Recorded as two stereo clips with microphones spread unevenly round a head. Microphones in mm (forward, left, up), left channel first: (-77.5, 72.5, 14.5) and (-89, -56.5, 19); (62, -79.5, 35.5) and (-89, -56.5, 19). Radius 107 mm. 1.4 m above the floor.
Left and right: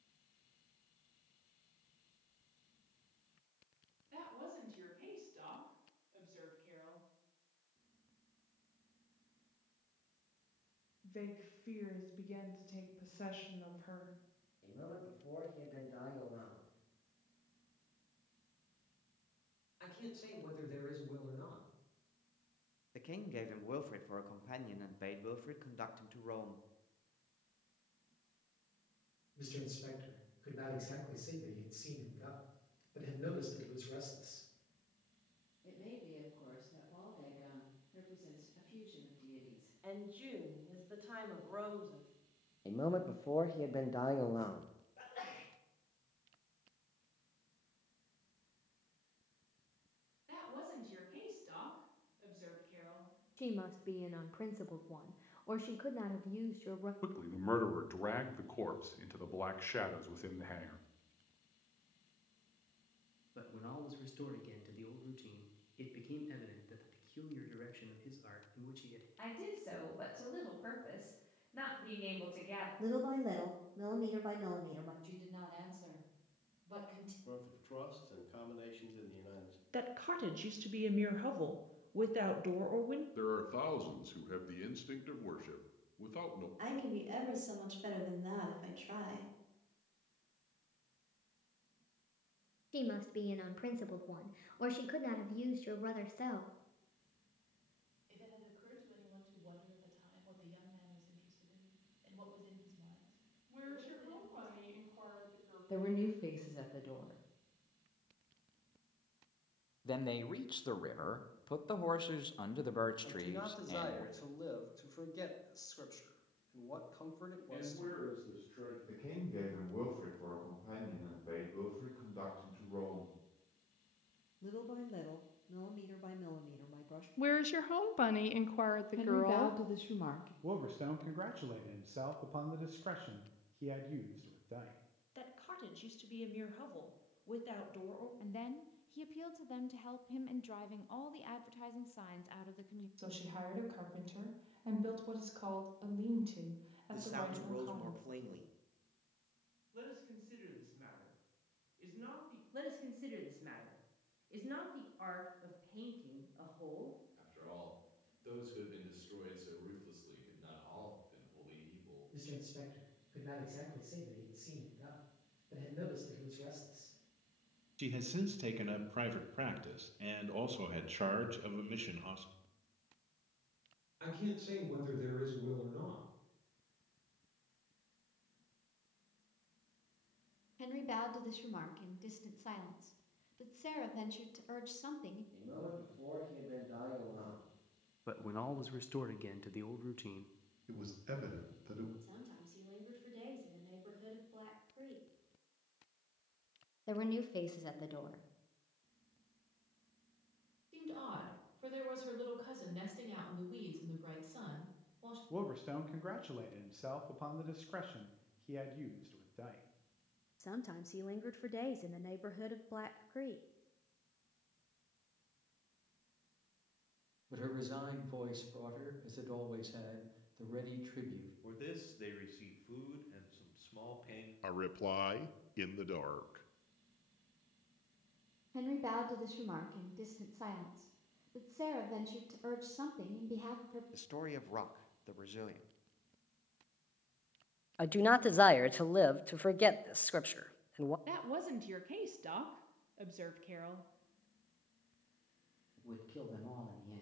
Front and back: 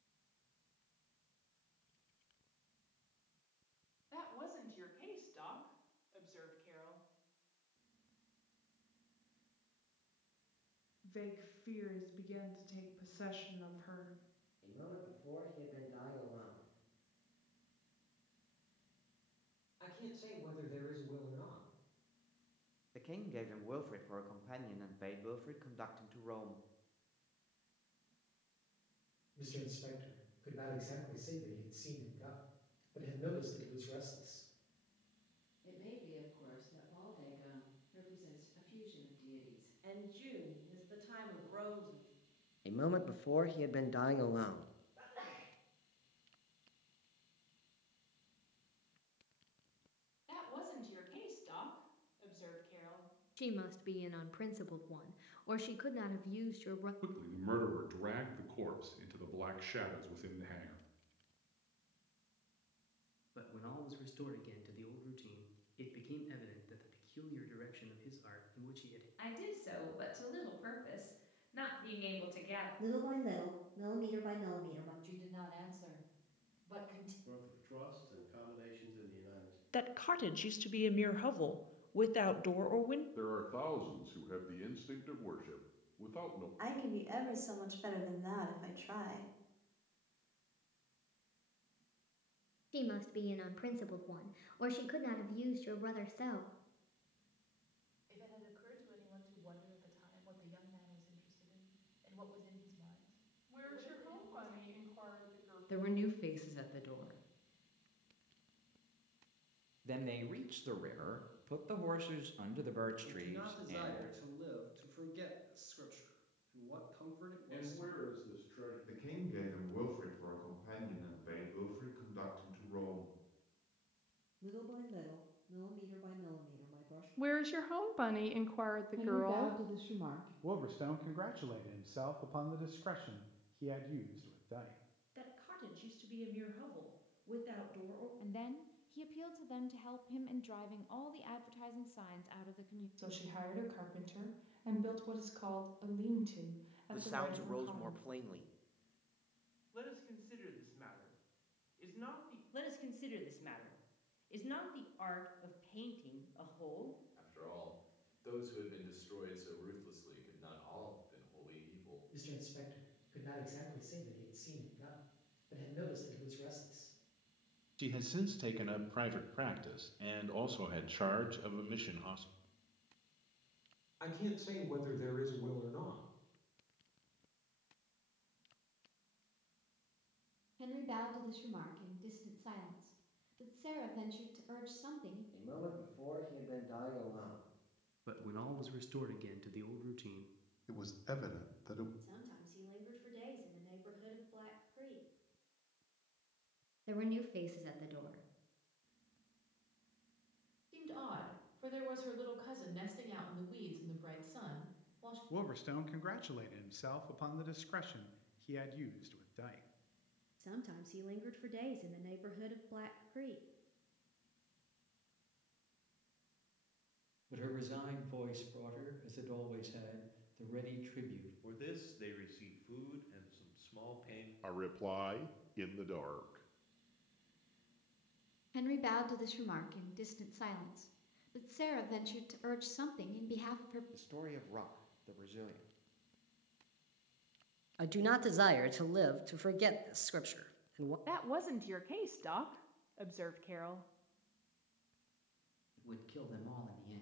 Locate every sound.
4.1 s a woman speaking: 75° right, 4.5 m; by 7.1 s 110° right, 6 m
11.0 s a woman speaking: 25° left, 1.7 m
14.6 s a man speaking: 50° left, 4.5 m
19.8 s a man speaking: 60° left, 6 m
22.9 s a man speaking: 85° left, 1.1 m
29.4 s a man speaking: 60° left, 5 m
35.6 s a woman speaking: 30° left, 3 m
39.8 s a woman speaking: 175° right, 4 m
42.6 s a man speaking: 10° left, 0.6 m
45.0 s a sneeze: 90° left, 3 m
50.3 s a woman speaking: 60° right, 4 m
53.4 s a woman speaking: 5° left, 0.7 m
57.0 s a man speaking: 155° left, 1.5 m
63.4 s a man speaking: 35° left, 1.5 m
69.2 s a woman speaking: straight ahead, 3.5 m
72.8 s a woman speaking: 155° right, 2 m
75.0 s a woman speaking: 130° right, 5 m
77.2 s a man speaking: 125° left, 3 m
79.7 s a woman speaking: 45° right, 0.8 m
83.2 s a man speaking: 70° left, 1.2 m
86.6 s a woman speaking: 115° right, 3 m
92.7 s a woman speaking: 35° left, 0.9 m
98.1 s a woman speaking: 120° right, 7 m
103.5 s a woman speaking: 115° right, 6 m
105.7 s a woman speaking: 15° left, 1.3 m
109.8 s a man speaking: 135° left, 1.1 m
113.0 s a man speaking: 145° left, 2 m
117.5 s a man speaking: 30° left, 3 m
118.9 s a man speaking: 15° left, 4.5 m
124.4 s a woman speaking: 110° left, 0.9 m
127.2 s a woman speaking: 85° left, 0.6 m
129.0 s a woman speaking: 100° left, 0.7 m
130.4 s a man speaking: 135° right, 1.0 m
135.2 s a woman speaking: 120° left, 2 m
138.2 s a woman speaking: 50° left, 0.6 m
143.0 s a woman speaking: 140° right, 2.5 m
146.9 s a man speaking: 105° right, 1.2 m
149.7 s a man speaking: 90° right, 4 m
152.5 s a man speaking: 50° right, 1.8 m
157.2 s a man speaking: 80° right, 4.5 m
162.1 s a man speaking: 40° right, 4.5 m
167.8 s a man speaking: 130° right, 1.4 m
174.0 s a man speaking: 80° right, 5 m
180.6 s a woman speaking: 110° left, 1.5 m
185.3 s a man speaking: 65° right, 3 m
188.1 s a man speaking: 160° left, 0.7 m
190.7 s a man speaking: 75° right, 1.7 m
192.0 s a woman speaking: 135° right, 4.5 m
196.9 s a woman speaking: 145° left, 1.4 m
200.7 s a woman speaking: 135° right, 6 m
205.3 s a man speaking: 10° right, 0.9 m
210.4 s a woman speaking: 150° left, 0.7 m
217.3 s a man speaking: 150° right, 2 m
221.4 s a man speaking: 40° left, 1.3 m
224.4 s a man speaking: 85° left, 0.6 m
228.5 s a woman speaking: 20° right, 1.0 m
233.9 s a man speaking: 115° left, 0.7 m
237.8 s a man speaking: 165° left, 0.6 m
241.1 s a woman speaking: 115° right, 0.6 m
245.8 s a man speaking: 10° left, 2 m